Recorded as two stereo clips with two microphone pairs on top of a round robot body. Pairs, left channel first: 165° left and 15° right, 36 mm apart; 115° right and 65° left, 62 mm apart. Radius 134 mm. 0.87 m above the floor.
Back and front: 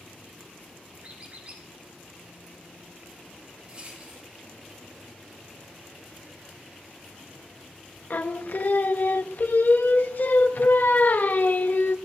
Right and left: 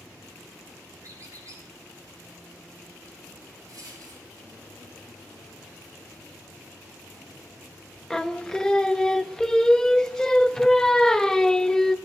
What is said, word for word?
I'm good.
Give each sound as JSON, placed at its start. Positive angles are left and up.
{"t": 1.0, "sound": "a squeak", "azimuth_deg": 35, "distance_m": 4.5}
{"t": 3.7, "sound": "a rattle", "azimuth_deg": 45, "distance_m": 8.0}
{"t": 8.1, "sound": "singing", "azimuth_deg": 180, "distance_m": 0.9}